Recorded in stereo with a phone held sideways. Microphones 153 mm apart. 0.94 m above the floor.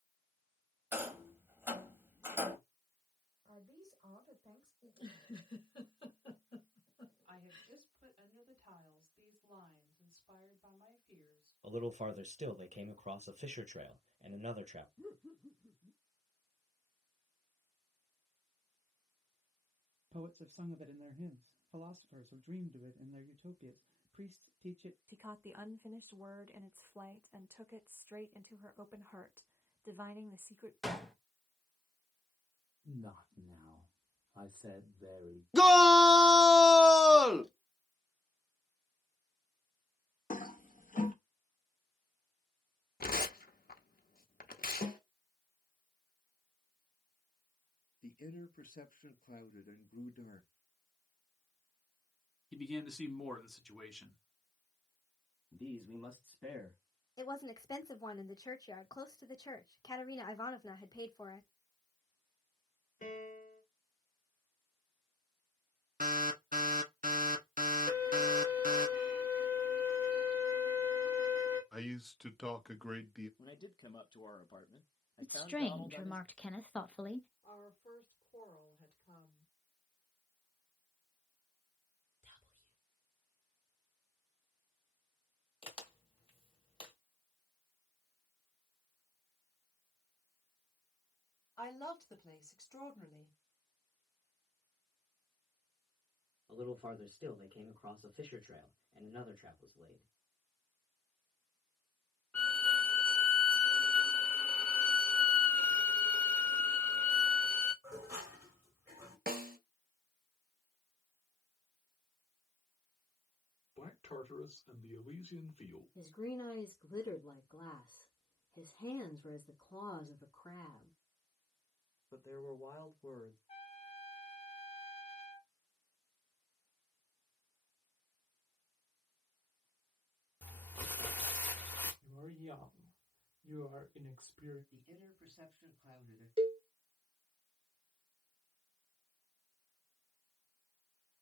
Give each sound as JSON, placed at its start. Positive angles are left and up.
{"t": 0.9, "sound": "a rattle", "side_deg": -15, "distance_m": 1.0}
{"t": 3.5, "sound": "a woman speaking", "side_deg": -30, "distance_m": 3.0}
{"t": 4.8, "sound": "a giggle", "side_deg": 35, "distance_m": 1.5}
{"t": 7.2, "sound": "a woman speaking", "side_deg": -40, "distance_m": 3.0}
{"t": 11.6, "sound": "a man speaking", "side_deg": -50, "distance_m": 0.9}
{"t": 15.0, "sound": "laughter", "side_deg": -10, "distance_m": 0.9}
{"t": 20.1, "sound": "a man speaking", "side_deg": -45, "distance_m": 0.6}
{"t": 25.1, "sound": "a woman speaking", "side_deg": -15, "distance_m": 0.8}
{"t": 30.8, "sound": "a gunshot", "side_deg": 0, "distance_m": 0.7}
{"t": 32.8, "sound": "a man speaking", "side_deg": -30, "distance_m": 1.7}
{"t": 35.5, "sound": "a shout", "side_deg": -5, "distance_m": 0.6}
{"t": 40.3, "sound": "a toilet flushing", "side_deg": 60, "distance_m": 0.8}
{"t": 43.0, "sound": "tearing paper", "side_deg": 80, "distance_m": 0.7}
{"t": 44.8, "sound": "a snare drum", "side_deg": 60, "distance_m": 1.3}
{"t": 48.0, "sound": "a man speaking", "side_deg": 65, "distance_m": 0.9}
{"t": 52.5, "sound": "a man speaking", "side_deg": 5, "distance_m": 1.5}
{"t": 55.5, "sound": "a man speaking", "side_deg": 0, "distance_m": 1.6}
{"t": 57.2, "sound": "a woman speaking", "side_deg": 25, "distance_m": 0.8}
{"t": 63.0, "sound": "a piano", "side_deg": 60, "distance_m": 1.1}
{"t": 66.0, "sound": "an alarm", "side_deg": -60, "distance_m": 1.4}
{"t": 67.9, "sound": "a violin", "side_deg": -10, "distance_m": 1.3}
{"t": 71.7, "sound": "a man speaking", "side_deg": -5, "distance_m": 0.8}
{"t": 73.4, "sound": "a man speaking", "side_deg": 30, "distance_m": 0.8}
{"t": 75.2, "sound": "a woman speaking", "side_deg": 10, "distance_m": 0.7}
{"t": 77.4, "sound": "a woman speaking", "side_deg": 45, "distance_m": 2.5}
{"t": 82.2, "sound": "whispering", "side_deg": 50, "distance_m": 2.5}
{"t": 85.6, "sound": "a crack", "side_deg": 40, "distance_m": 1.7}
{"t": 91.6, "sound": "a woman speaking", "side_deg": 25, "distance_m": 1.8}
{"t": 96.5, "sound": "a man speaking", "side_deg": -30, "distance_m": 2.0}
{"t": 102.3, "sound": "a violin", "side_deg": 10, "distance_m": 0.8}
{"t": 107.8, "sound": "dishes clattering", "side_deg": -20, "distance_m": 3.0}
{"t": 109.3, "sound": "a snare drum", "side_deg": -80, "distance_m": 0.7}
{"t": 113.8, "sound": "a man speaking", "side_deg": 45, "distance_m": 2.0}
{"t": 116.0, "sound": "a woman speaking", "side_deg": 25, "distance_m": 2.0}
{"t": 122.1, "sound": "a man speaking", "side_deg": 20, "distance_m": 1.3}
{"t": 123.5, "sound": "a trumpet", "side_deg": 40, "distance_m": 0.7}
{"t": 130.4, "sound": "crumpling", "side_deg": 10, "distance_m": 1.0}
{"t": 132.0, "sound": "a woman speaking", "side_deg": -50, "distance_m": 2.5}
{"t": 134.7, "sound": "a man speaking", "side_deg": -40, "distance_m": 3.0}
{"t": 136.4, "sound": "a cowbell", "side_deg": -40, "distance_m": 0.6}